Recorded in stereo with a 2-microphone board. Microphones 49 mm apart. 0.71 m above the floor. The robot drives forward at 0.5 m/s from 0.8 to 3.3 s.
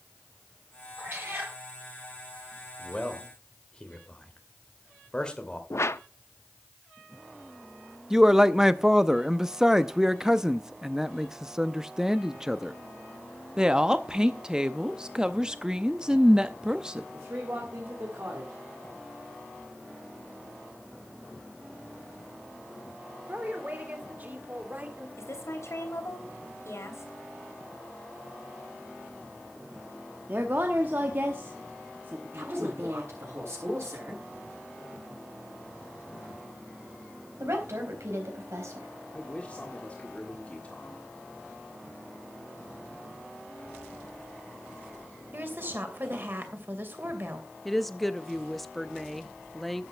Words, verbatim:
Well, he replied, first of all, you are like my father, and besides, we are cousins, and that makes us understand each other. They all paint tables, cover screens, and net purses. The three walked into the cottage. Throw your weight against the G-pole, right? Is this my train level? He asked. They're goners, I guess. That wasn't the act of the whole school, sir. The rector, repeated the professor. I wish some of us could relieve you, Tom. Here's the shop for the hat and for the sword belt. It is good of you, whispered May, laying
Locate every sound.
1.0 s a cat meowing: 50° right (ahead or behind), 7.5 m
2.8 s a man speaking: 15° left (ahead or behind), 2.5 m; by 5.6 s 20° left (ahead or behind), 2 m
5.7 s a whoosh: 70° left (ahead or behind), 0.5 m
8.1 s a man speaking: 10° right (ahead or behind), 0.5 m
13.6 s a woman speaking: 15° right (ahead or behind), 0.6 m
17.1 s a man speaking: 60° right (ahead or behind), 2.5 m
23.3 s a woman speaking: 35° right (ahead or behind), 2.5 m
25.2 s a woman speaking: 80° left, 3 m
30.3 s a woman speaking: 45° right (ahead or behind), 1.2 m
32.3 s a woman speaking: 65° right (ahead or behind), 7.5 m
37.4 s a woman speaking: 75° right (ahead or behind), 4 m
39.1 s a man speaking: 30° left (ahead or behind), 1.5 m
45.3 s a woman speaking: 45° right (ahead or behind), 2.5 m
47.6 s a woman speaking: 5° left (ahead or behind), 0.6 m